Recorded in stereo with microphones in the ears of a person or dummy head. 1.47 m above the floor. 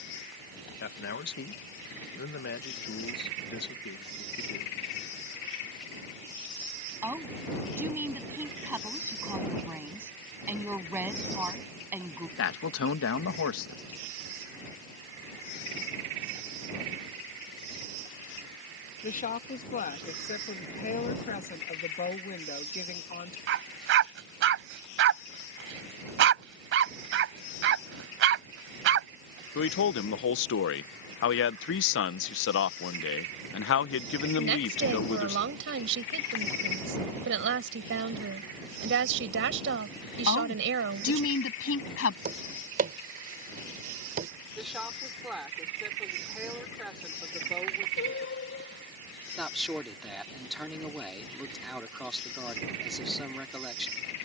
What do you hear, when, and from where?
0.8 s a man speaking: 60° left (ahead or behind)
7.0 s a woman speaking: 10° right (ahead or behind)
12.4 s a man speaking: 75° left (ahead or behind)
19.0 s a woman speaking: 45° left (ahead or behind)
23.5 s a dog barking: 60° right (ahead or behind)
29.6 s a man speaking: 70° left (ahead or behind)
34.4 s a woman speaking: 75° right (ahead or behind)
40.3 s a woman speaking: 75° left (ahead or behind)
42.2 s tapping: 45° right (ahead or behind)
44.5 s a woman speaking: 5° right (ahead or behind)
48.0 s singing: 70° left (ahead or behind)
49.4 s a man speaking: centre (ahead or behind)